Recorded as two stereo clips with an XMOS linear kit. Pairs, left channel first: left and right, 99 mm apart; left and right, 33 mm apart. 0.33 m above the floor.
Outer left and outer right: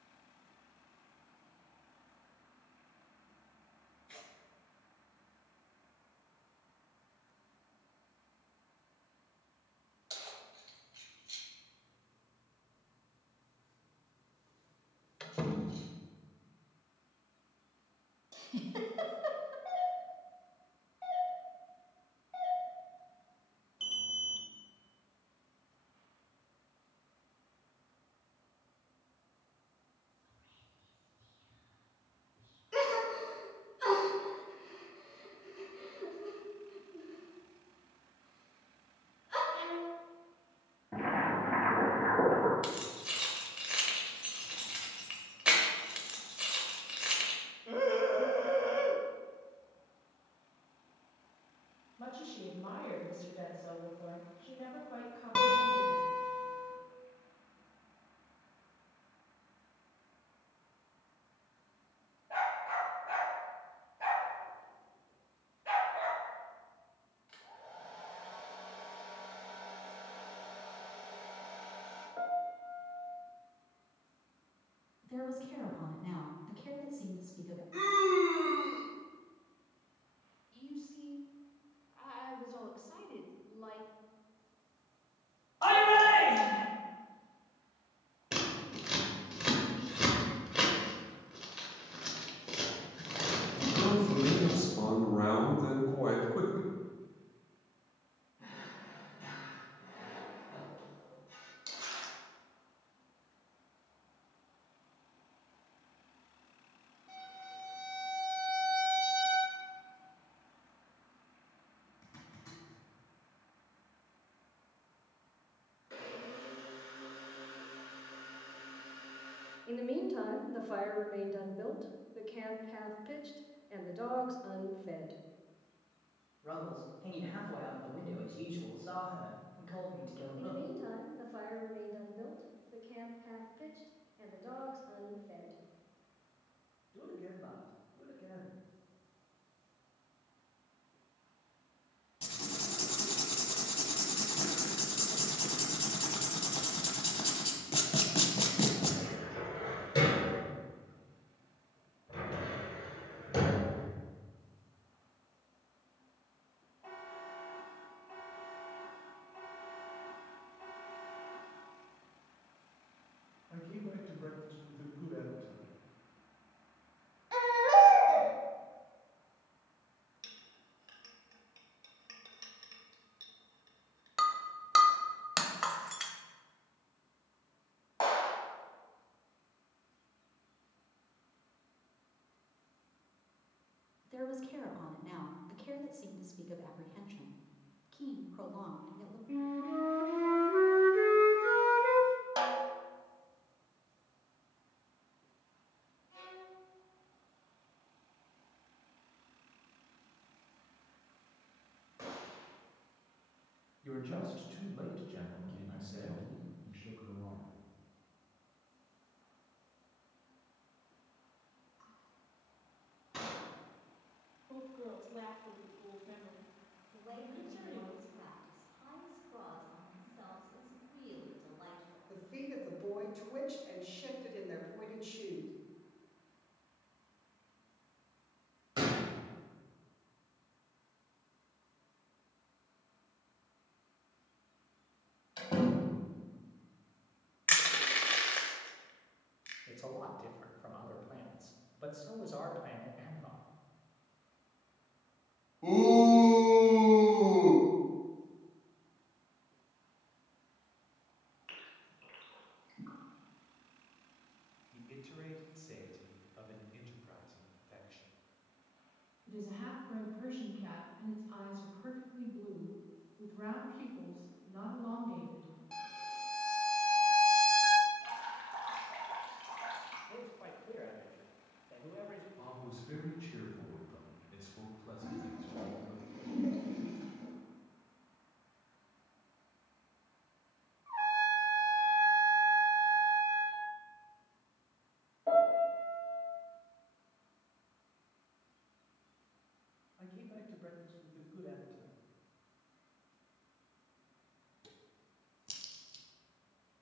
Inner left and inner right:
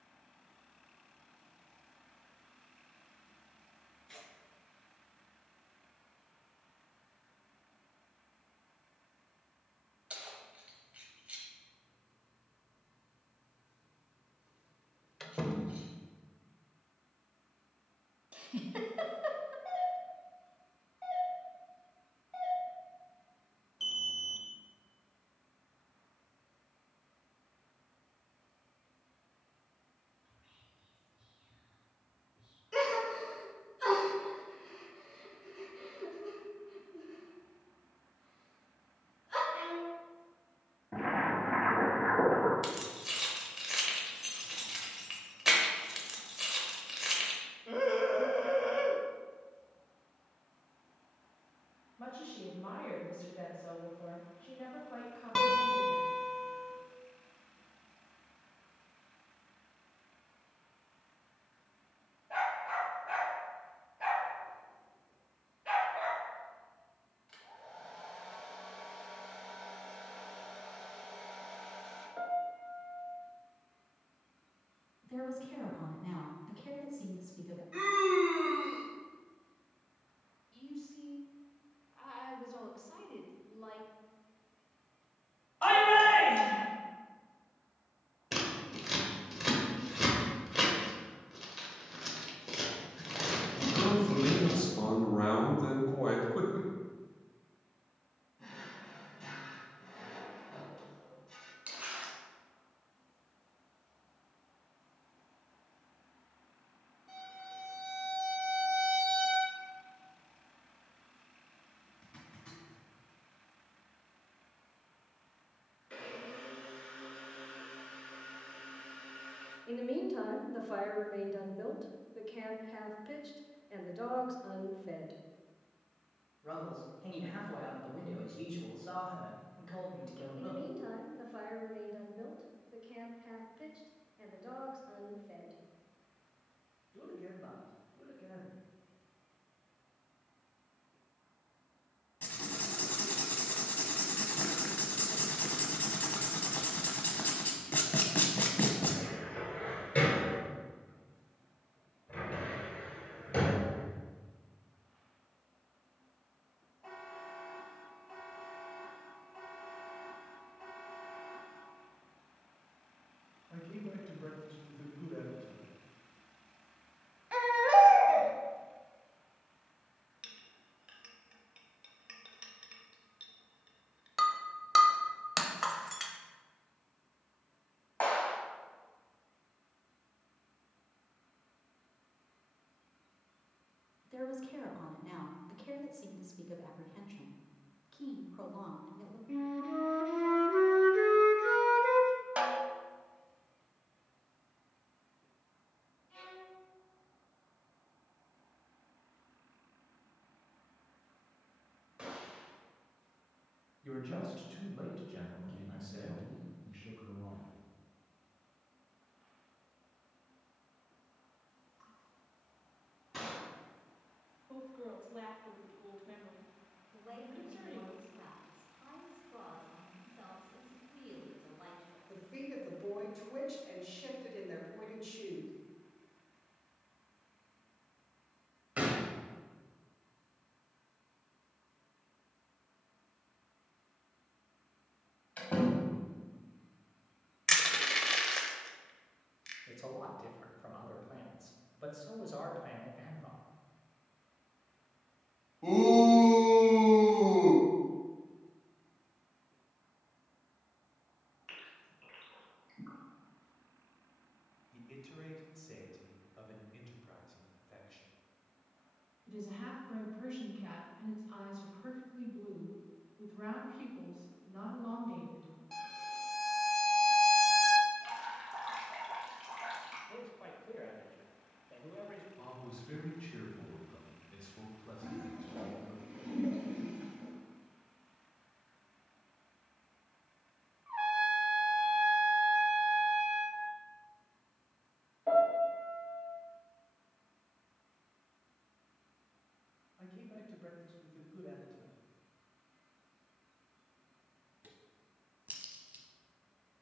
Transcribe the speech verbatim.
Much as she admired Mister Ben Silverthorn, she never quite comprehended him. There was care upon it now, a care that seemed to speak of it. You see, I was all excited, like... Are you ready? Hopefully it spun round and quietly. In the meantime, the fire remained unbuilt, the camp half-pitched, and the dogs unfed. Ruggles, hanging halfway out of the window as usual, saw her and called me to go and look. In the meantime, the fire remained unbuilt, the camp half-pitched, and the dogs unfed. Do it again, lad. Do it again. I came back to breakfast with a good appetite. There was care upon it now, a care that seemed to speak of apprehension. Keen, prolonged, yet looked... You're just too late, gentlemen, I said. He shook her off. Both girls laughed over the old memory. The way Mister Ruggles practiced, tying straws on himself is really delightful. The feet of the boy twitched and shifted in their pointed shoes. It's a lot different from other planets, but so is our planet Anvar. Ooh! The iterated satiety of an enterprising affection. It is a half-bred Persian cat, and its eyes are perfectly blue, with round pupils, not elongated. It's quite clear, Adventure, that whoever is... Bob was very cheerful with them and spoke pleasant things to them. I came back to breakfast with a good appetite.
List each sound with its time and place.
4.1 s tearing paper: 10° left (ahead or behind), 1.6 m
10.1 s keys jangling: 40° right (ahead or behind), 1.0 m
15.2 s a door slam: 10° left (ahead or behind), 0.6 m
18.3 s a giggle: 45° right (ahead or behind), 0.7 m
19.6 s a doorbell: 10° left (ahead or behind), 2.5 m
23.8 s an alarm: 5° right (ahead or behind), 0.5 m
30.2 s whispering: 25° right (ahead or behind), 0.9 m
32.7 s a gasp: 5° left (ahead or behind), 2 m
39.5 s a violin: 70° right (ahead or behind), 1.0 m
40.9 s boiling: centre (ahead or behind), 1.8 m
42.6 s keys jangling: 10° right (ahead or behind), 0.9 m
47.7 s a scream: 25° right (ahead or behind), 1.2 m
52.0 s a woman speaking: 45° left (ahead or behind), 1.4 m
55.4 s a guitar: 10° left (ahead or behind), 1.0 m
62.3 s a dog barking: 25° right (ahead or behind), 2.5 m
67.3 s a hair dryer: 15° left (ahead or behind), 1.4 m
72.2 s a piano: 30° right (ahead or behind), 0.7 m
75.0 s a woman speaking: 5° left (ahead or behind), 2.5 m
77.7 s a scream: 35° right (ahead or behind), 1.5 m
80.5 s a woman speaking: 10° left (ahead or behind), 1.0 m
85.6 s a shout: 45° left (ahead or behind), 1.5 m
88.3 s scissors: 5° right (ahead or behind), 1.1 m
93.5 s a man speaking: 25° left (ahead or behind), 1.1 m
98.4 s a drawer: 20° left (ahead or behind), 0.7 m
101.7 s crumpling: 45° right (ahead or behind), 1.3 m
107.1 s a violin: 10° right (ahead or behind), 2.5 m
112.0 s a zipper: 30° left (ahead or behind), 2.5 m
115.9 s a blender: 30° left (ahead or behind), 2 m
119.7 s a woman speaking: 5° right (ahead or behind), 0.8 m
126.4 s a man speaking: 20° left (ahead or behind), 1.8 m
130.3 s a woman speaking: 30° right (ahead or behind), 1.2 m
136.9 s a man speaking: 25° left (ahead or behind), 1.3 m
142.2 s writing: 70° left (ahead or behind), 0.7 m
148.9 s a cupboard door: 45° left (ahead or behind), 1.9 m
156.8 s a buzzer: 20° left (ahead or behind), 1.4 m
163.5 s a man speaking: 25° left (ahead or behind), 1.5 m
167.3 s a baby crying: 50° right (ahead or behind), 0.8 m
170.2 s a clink: 40° right (ahead or behind), 0.7 m
174.2 s breaking glass: 5° right (ahead or behind), 0.6 m
178.0 s a clap: 55° left (ahead or behind), 1.8 m
184.1 s a woman speaking: 5° left (ahead or behind), 0.9 m
189.3 s a flute: 20° right (ahead or behind), 0.7 m
192.4 s a snare drum: 45° right (ahead or behind), 0.7 m
196.1 s a violin: 30° left (ahead or behind), 3 m
202.0 s a gunshot: 30° right (ahead or behind), 1.0 m
203.8 s a man speaking: 10° right (ahead or behind), 2 m
205.5 s a man speaking: 10° right (ahead or behind), 2 m
211.8 s crushing: centre (ahead or behind), 2 m
214.5 s a woman speaking: 40° right (ahead or behind), 1.2 m
216.9 s a woman speaking: 40° right (ahead or behind), 1.8 m
222.1 s a woman speaking: centre (ahead or behind), 1.5 m
228.8 s a gunshot: 50° right (ahead or behind), 1.0 m
235.4 s a door slam: 55° left (ahead or behind), 1.3 m
237.5 s crushing: 20° left (ahead or behind), 0.8 m
239.7 s a man speaking: centre (ahead or behind), 1.3 m
245.6 s a shout: 10° left (ahead or behind), 1.6 m
251.5 s a gasp: 10° left (ahead or behind), 3 m
254.7 s a man speaking: 5° left (ahead or behind), 1.3 m
259.3 s a woman speaking: 20° right (ahead or behind), 1.8 m
265.7 s a violin: 5° left (ahead or behind), 0.6 m
268.0 s dripping: 15° right (ahead or behind), 1.8 m
270.1 s a man speaking: 30° left (ahead or behind), 1.0 m
272.4 s a man speaking: 30° left (ahead or behind), 1.2 m
275.0 s a toilet flushing: 45° right (ahead or behind), 1.4 m
280.9 s a trumpet: 35° right (ahead or behind), 0.6 m
285.3 s a piano: 35° right (ahead or behind), 2.5 m
290.0 s a man speaking: 15° left (ahead or behind), 1.4 m
294.6 s a crack: 60° right (ahead or behind), 0.8 m